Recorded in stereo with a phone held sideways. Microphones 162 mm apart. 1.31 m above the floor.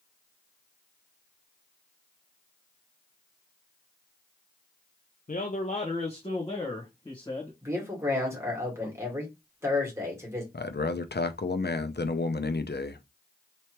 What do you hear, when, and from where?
5.3 s a man speaking: 55° left (ahead or behind), 0.5 m; by 7.5 s 25° left (ahead or behind), 1.6 m
7.6 s a man speaking: 15° right (ahead or behind), 1.8 m
10.5 s a man speaking: 80° left, 0.5 m